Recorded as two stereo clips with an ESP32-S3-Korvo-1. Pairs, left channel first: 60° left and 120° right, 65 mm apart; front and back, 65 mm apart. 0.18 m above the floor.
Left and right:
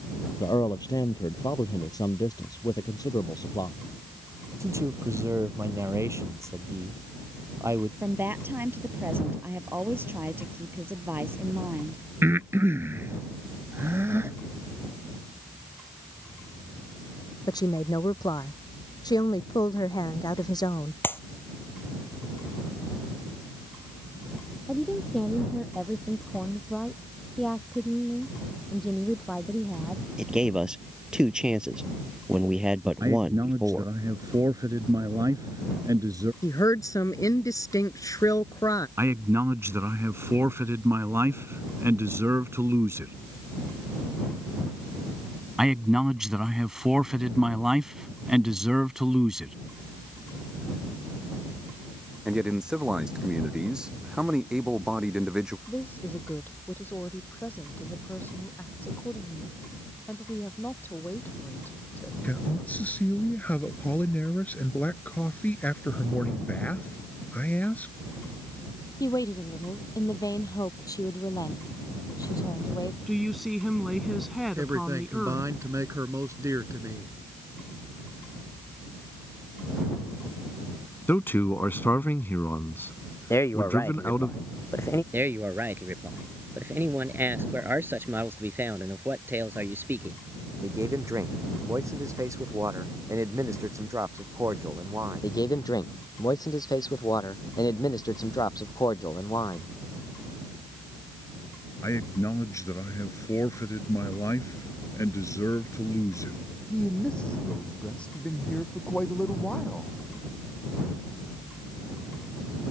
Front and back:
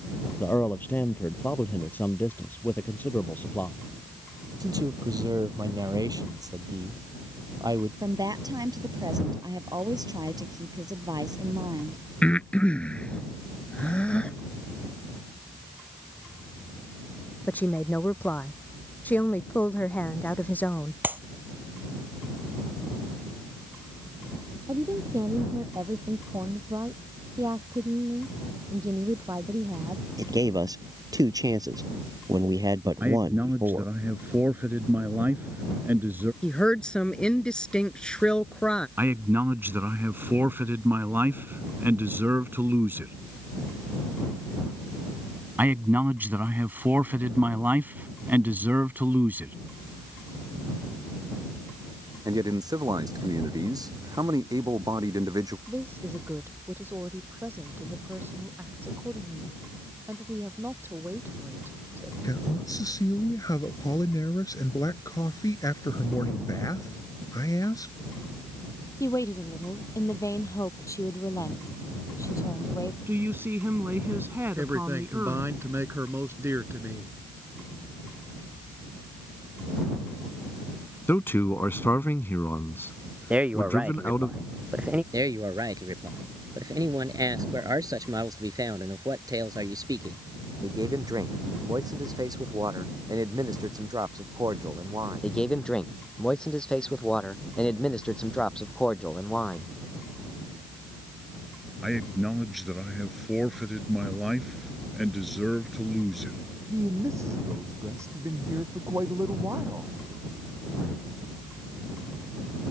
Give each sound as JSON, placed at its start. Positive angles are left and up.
{"t": 0.4, "sound": "a man speaking", "azimuth_deg": 60}
{"t": 4.6, "sound": "a man speaking", "azimuth_deg": -165}
{"t": 8.0, "sound": "a woman speaking", "azimuth_deg": -175}
{"t": 12.2, "sound": "breathing", "azimuth_deg": -70}
{"t": 17.4, "sound": "a woman speaking", "azimuth_deg": 65}
{"t": 21.0, "sound": "a clap", "azimuth_deg": 115}
{"t": 24.7, "sound": "a woman speaking", "azimuth_deg": 145}
{"t": 30.2, "sound": "a man speaking", "azimuth_deg": 160}
{"t": 33.0, "sound": "a man speaking", "azimuth_deg": -125}
{"t": 36.4, "sound": "a woman speaking", "azimuth_deg": 75}
{"t": 39.0, "sound": "a man speaking", "azimuth_deg": -140}
{"t": 45.6, "sound": "a man speaking", "azimuth_deg": 165}
{"t": 52.2, "sound": "a man speaking", "azimuth_deg": 160}
{"t": 55.7, "sound": "a woman speaking", "azimuth_deg": 120}
{"t": 62.2, "sound": "a man speaking", "azimuth_deg": -5}
{"t": 69.0, "sound": "a woman speaking", "azimuth_deg": 35}
{"t": 73.1, "sound": "a woman speaking", "azimuth_deg": 150}
{"t": 74.5, "sound": "a man speaking", "azimuth_deg": -140}
{"t": 81.1, "sound": "a man speaking", "azimuth_deg": 25}
{"t": 83.3, "sound": "a man speaking", "azimuth_deg": 110}
{"t": 85.1, "sound": "a man speaking", "azimuth_deg": -175}
{"t": 90.6, "sound": "a man speaking", "azimuth_deg": -160}
{"t": 95.2, "sound": "a man speaking", "azimuth_deg": 75}
{"t": 101.8, "sound": "a man speaking", "azimuth_deg": 90}
{"t": 106.7, "sound": "a man speaking", "azimuth_deg": 135}